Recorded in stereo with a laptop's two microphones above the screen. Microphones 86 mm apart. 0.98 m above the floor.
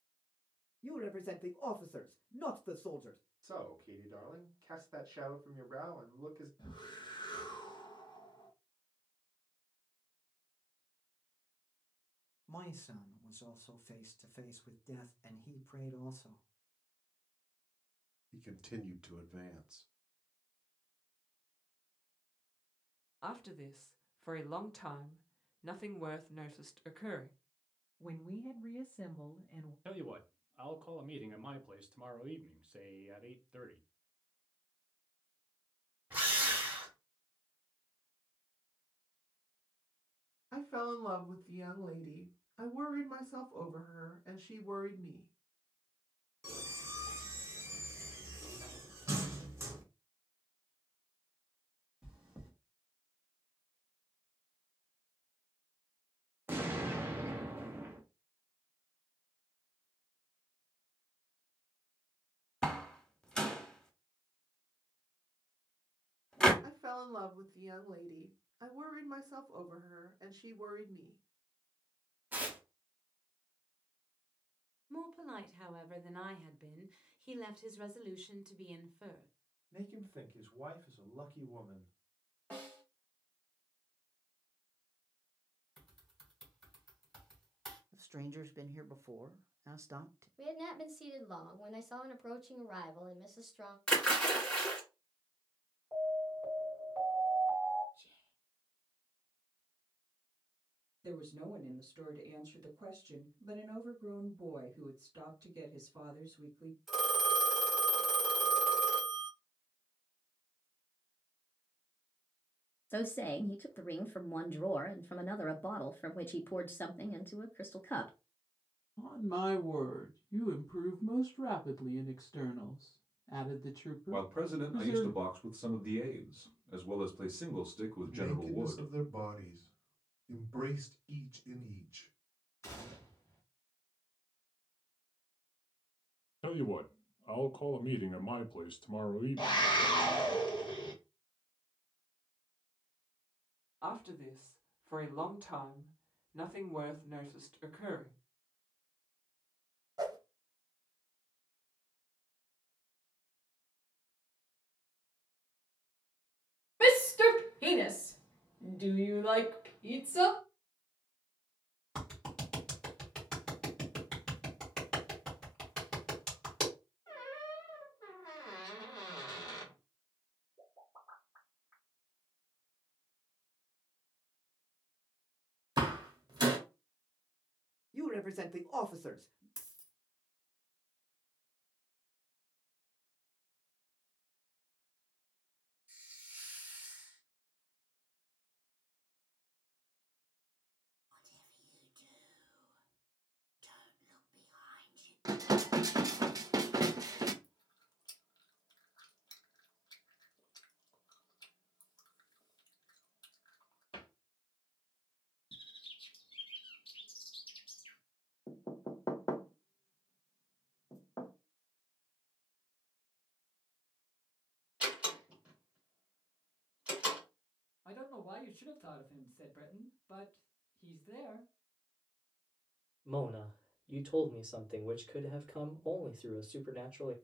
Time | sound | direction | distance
0.8 | a man speaking | 20° left (ahead or behind) | 0.9 m
3.4 | a man speaking | 45° right (ahead or behind) | 1.8 m
6.6 | a whoosh | 55° left (ahead or behind) | 0.8 m
12.5 | a man speaking | 25° left (ahead or behind) | 0.7 m
18.3 | a man speaking | 10° right (ahead or behind) | 0.8 m
23.2 | a woman speaking | 5° left (ahead or behind) | 0.6 m
28.0 | a woman speaking | 15° left (ahead or behind) | 0.6 m
29.9 | a man speaking | 10° right (ahead or behind) | 0.7 m
36.1 | a drill | 20° right (ahead or behind) | 2.0 m
40.5 | a woman speaking | 15° left (ahead or behind) | 1.3 m
46.4 | a squeak | 35° right (ahead or behind) | 1.0 m
52.0 | chewing | 10° right (ahead or behind) | 1.2 m
56.5 | an explosion | 25° right (ahead or behind) | 0.6 m
62.6 | a door slam | 10° left (ahead or behind) | 0.9 m
66.6 | a woman speaking | 45° right (ahead or behind) | 0.8 m
72.3 | tearing paper | 20° right (ahead or behind) | 0.7 m
74.9 | a woman speaking | 10° right (ahead or behind) | 0.9 m
79.7 | a man speaking | 25° right (ahead or behind) | 1.4 m
82.5 | a snare drum | 20° left (ahead or behind) | 1.3 m
85.8 | typing on a keyboard | centre (ahead or behind) | 2.5 m
87.9 | a man speaking | 30° right (ahead or behind) | 0.6 m
90.4 | a woman speaking | centre (ahead or behind) | 0.9 m
93.9 | a splash | 5° left (ahead or behind) | 2.5 m
95.9 | an alarm | 20° right (ahead or behind) | 2.5 m
97.9 | whispering | 25° right (ahead or behind) | 1.9 m
101.0 | a woman speaking | 40° right (ahead or behind) | 2 m
106.9 | a phone ringing | centre (ahead or behind) | 1.9 m
112.9 | a woman speaking | 25° left (ahead or behind) | 0.6 m
119.0 | a woman speaking | 40° left (ahead or behind) | 0.8 m
124.1 | a man speaking | 20° right (ahead or behind) | 0.8 m
128.0 | a man speaking | 30° right (ahead or behind) | 1.8 m
132.6 | a gunshot | 30° left (ahead or behind) | 0.9 m
136.4 | a man speaking | 70° left (ahead or behind) | 0.6 m
139.4 | a scream | 60° left (ahead or behind) | 1.2 m
143.8 | a woman speaking | 20° right (ahead or behind) | 1.9 m
150.0 | a whoosh | 45° right (ahead or behind) | 0.7 m
156.8 | a shout | 20° left (ahead or behind) | 1.5 m
161.9 | a clap | 5° left (ahead or behind) | 1.7 m
167.1 | a squeak | 40° left (ahead or behind) | 1.2 m
170.6 | a pop | 5° right (ahead or behind) | 2 m
175.8 | a door slam | 50° right (ahead or behind) | 1.1 m
177.9 | a man speaking | centre (ahead or behind) | 0.9 m
179.6 | a dropped coin | 35° left (ahead or behind) | 1.1 m
185.9 | a hiss | 15° right (ahead or behind) | 0.8 m
191.1 | whispering | 50° right (ahead or behind) | 1.1 m
195.2 | dishes clattering | 40° right (ahead or behind) | 0.5 m
197.4 | chewing | 45° left (ahead or behind) | 1.0 m
203.9 | a cupboard door | 80° left | 1.1 m
205.5 | a bird | 80° left | 0.8 m
208.5 | knocking | 35° left (ahead or behind) | 0.6 m
214.8 | a door slam | 15° right (ahead or behind) | 2 m
217.8 | a man speaking | 25° left (ahead or behind) | 1.3 m
223.1 | a man speaking | 10° right (ahead or behind) | 1.9 m